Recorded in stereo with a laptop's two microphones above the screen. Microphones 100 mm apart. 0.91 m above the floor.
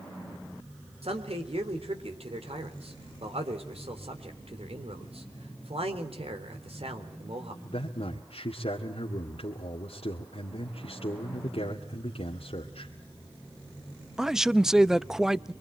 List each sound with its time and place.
1.0 s a man speaking: 75° right (ahead or behind), 3.5 m
7.6 s a man speaking: 75° left (ahead or behind), 2 m
14.2 s a man speaking: 5° right (ahead or behind), 0.6 m